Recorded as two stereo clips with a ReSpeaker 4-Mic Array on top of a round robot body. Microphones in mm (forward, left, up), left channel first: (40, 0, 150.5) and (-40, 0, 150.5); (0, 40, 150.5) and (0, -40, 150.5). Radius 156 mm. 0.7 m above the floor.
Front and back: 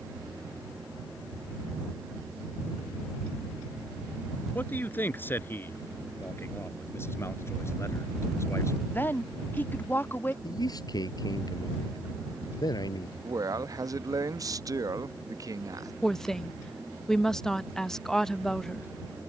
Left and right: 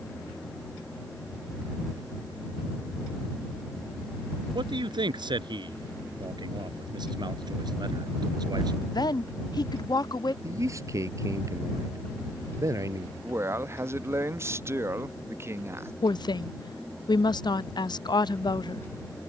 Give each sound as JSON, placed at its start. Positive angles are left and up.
{"t": 4.5, "sound": "a man speaking", "azimuth_deg": -65}
{"t": 8.9, "sound": "a woman speaking", "azimuth_deg": 65}
{"t": 10.4, "sound": "a man speaking", "azimuth_deg": -35}
{"t": 13.2, "sound": "a man speaking", "azimuth_deg": -140}
{"t": 16.0, "sound": "a woman speaking", "azimuth_deg": 85}